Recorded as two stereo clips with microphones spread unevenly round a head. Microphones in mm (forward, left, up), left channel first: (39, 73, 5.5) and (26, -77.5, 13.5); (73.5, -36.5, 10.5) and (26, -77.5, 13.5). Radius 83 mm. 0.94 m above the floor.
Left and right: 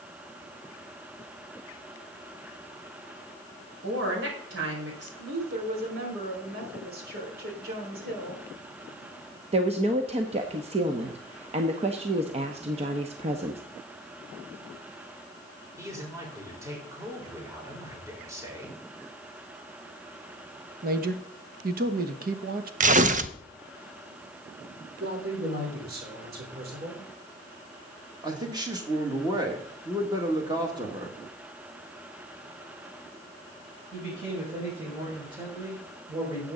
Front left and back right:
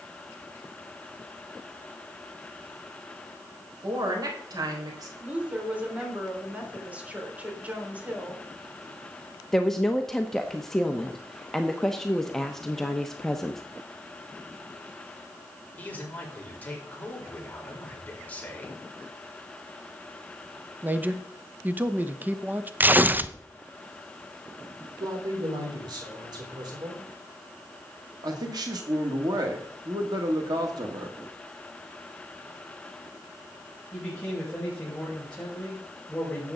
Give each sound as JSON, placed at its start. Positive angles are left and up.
{"t": 3.8, "sound": "a woman speaking", "azimuth_deg": -120, "distance_m": 5.0}
{"t": 5.2, "sound": "a woman speaking", "azimuth_deg": -70, "distance_m": 4.0}
{"t": 9.5, "sound": "a woman speaking", "azimuth_deg": -45, "distance_m": 1.0}
{"t": 15.8, "sound": "a man speaking", "azimuth_deg": -25, "distance_m": 4.0}
{"t": 20.8, "sound": "a man speaking", "azimuth_deg": -75, "distance_m": 1.2}
{"t": 22.8, "sound": "tearing paper", "azimuth_deg": -85, "distance_m": 0.6}
{"t": 25.0, "sound": "a man speaking", "azimuth_deg": -135, "distance_m": 3.5}
{"t": 28.2, "sound": "a man speaking", "azimuth_deg": -165, "distance_m": 1.8}
{"t": 33.9, "sound": "a man speaking", "azimuth_deg": -35, "distance_m": 5.5}